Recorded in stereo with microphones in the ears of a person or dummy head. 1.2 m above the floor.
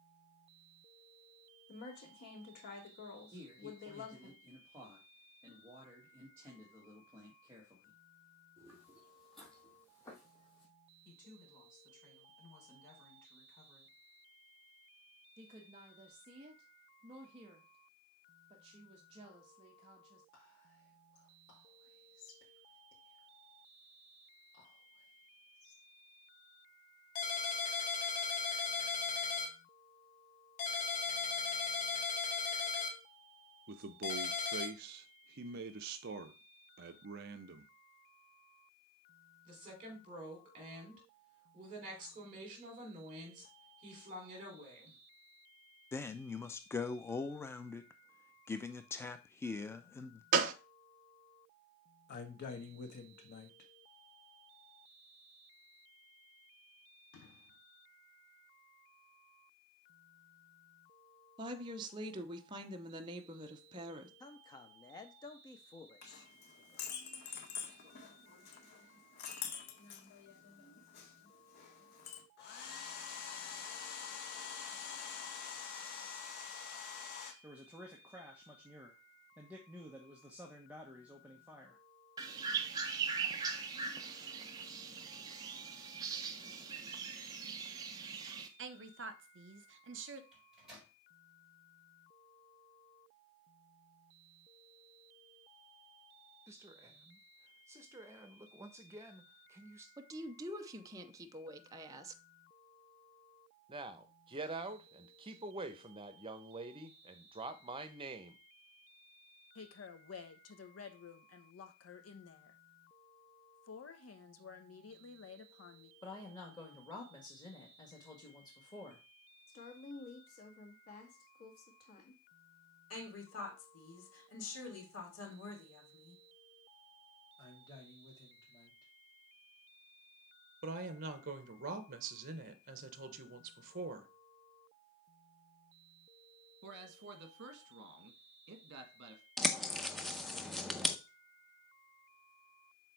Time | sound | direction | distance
1.7 | a woman speaking | 55° left (ahead or behind) | 2.5 m
3.3 | a man speaking | 10° right (ahead or behind) | 1.8 m
8.6 | footsteps | 15° right (ahead or behind) | 2.5 m
11.1 | a woman speaking | 20° left (ahead or behind) | 4.5 m
15.4 | a woman speaking | 30° right (ahead or behind) | 1.0 m
20.3 | whispering | 75° left (ahead or behind) | 2.5 m
27.1 | a ringtone | 55° left (ahead or behind) | 1.8 m
33.7 | a man speaking | 55° right (ahead or behind) | 0.8 m
39.5 | a woman speaking | 30° right (ahead or behind) | 4 m
45.9 | a man speaking | 10° left (ahead or behind) | 0.6 m
50.3 | a gunshot | 45° right (ahead or behind) | 0.7 m
52.1 | a man speaking | 50° left (ahead or behind) | 1.3 m
57.1 | an explosion | 80° left | 3.5 m
61.4 | a woman speaking | 25° right (ahead or behind) | 1.0 m
64.2 | a man speaking | 15° left (ahead or behind) | 0.7 m
66.0 | a clink | 55° left (ahead or behind) | 1.7 m
72.4 | a hair dryer | 55° left (ahead or behind) | 1.0 m
77.4 | a man speaking | 5° right (ahead or behind) | 1.0 m
82.2 | a bird | 20° right (ahead or behind) | 0.9 m
88.6 | a woman speaking | 55° right (ahead or behind) | 0.9 m
90.3 | a microwave | centre (ahead or behind) | 4 m
96.5 | a man speaking | 20° right (ahead or behind) | 0.8 m
100.0 | a woman speaking | 15° right (ahead or behind) | 0.7 m
103.7 | a man speaking | 25° right (ahead or behind) | 0.7 m
109.5 | a woman speaking | 75° left (ahead or behind) | 1.1 m
116.0 | a woman speaking | 15° left (ahead or behind) | 1.7 m
119.5 | a woman speaking | 45° left (ahead or behind) | 1.8 m
122.9 | a woman speaking | 75° left (ahead or behind) | 3 m
127.4 | a man speaking | 30° left (ahead or behind) | 2.5 m
130.6 | a woman speaking | 45° right (ahead or behind) | 1.1 m
136.6 | a man speaking | 65° right (ahead or behind) | 1.2 m
139.4 | a bird | 5° right (ahead or behind) | 0.5 m